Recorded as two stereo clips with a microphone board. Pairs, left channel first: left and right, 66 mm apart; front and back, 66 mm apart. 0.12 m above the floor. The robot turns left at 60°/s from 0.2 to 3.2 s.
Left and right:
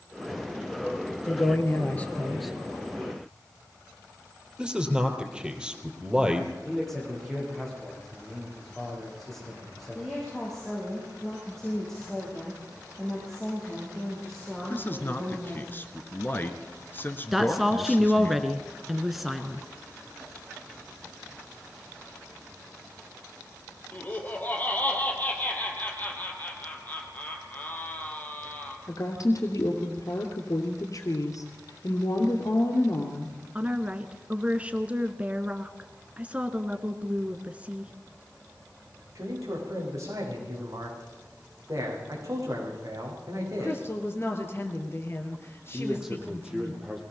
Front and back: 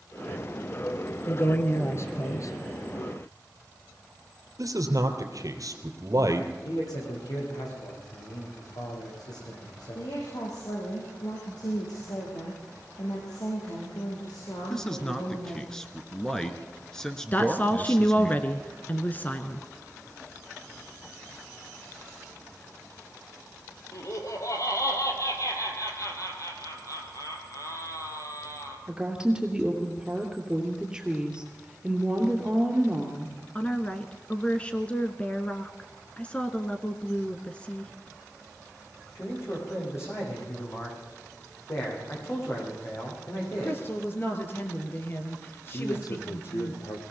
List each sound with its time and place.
1.3 s a man speaking: 70° left, 1.9 m; by 2.5 s 5° right, 1.9 m
4.6 s a man speaking: 165° right, 2.5 m
6.7 s a man speaking: 5° left, 8.5 m
9.9 s a woman speaking: 5° left, 6.5 m
14.7 s a man speaking: 70° left, 1.6 m
17.3 s a woman speaking: 5° right, 1.2 m
23.9 s laughter: 30° left, 4 m
28.9 s a woman speaking: 105° left, 2.5 m
33.5 s a woman speaking: 45° right, 1.1 m
39.1 s a man speaking: 50° right, 9 m
43.6 s a woman speaking: 45° left, 3 m
45.7 s a man speaking: 5° right, 3 m